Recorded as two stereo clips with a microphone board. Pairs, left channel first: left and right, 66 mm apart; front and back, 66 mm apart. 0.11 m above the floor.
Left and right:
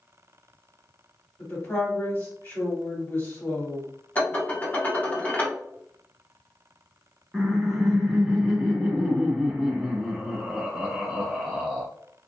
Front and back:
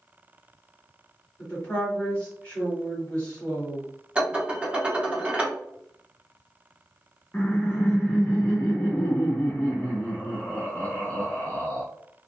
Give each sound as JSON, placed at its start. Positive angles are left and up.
{"t": 1.4, "sound": "a woman speaking", "azimuth_deg": 60, "distance_m": 1.9}
{"t": 4.2, "sound": "dishes clattering", "azimuth_deg": 125, "distance_m": 0.8}
{"t": 7.3, "sound": "laughter", "azimuth_deg": -5, "distance_m": 1.1}